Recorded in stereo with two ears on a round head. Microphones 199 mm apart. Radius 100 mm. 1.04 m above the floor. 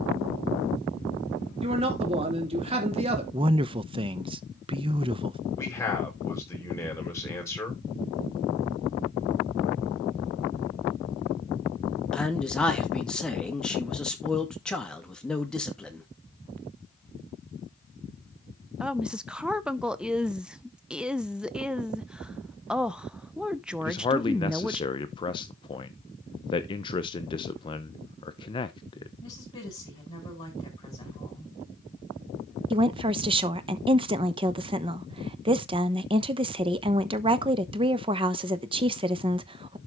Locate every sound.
1.6 s a man speaking: 30° right (ahead or behind), 2.5 m
3.3 s a man speaking: 25° right (ahead or behind), 0.6 m
5.6 s a man speaking: 15° left (ahead or behind), 5.5 m
12.1 s a man speaking: 5° left (ahead or behind), 2 m
18.8 s a woman speaking: 5° right (ahead or behind), 0.6 m
23.8 s a man speaking: 20° left (ahead or behind), 0.7 m
29.2 s a woman speaking: 25° left (ahead or behind), 7.5 m
32.7 s a woman speaking: 25° right (ahead or behind), 0.9 m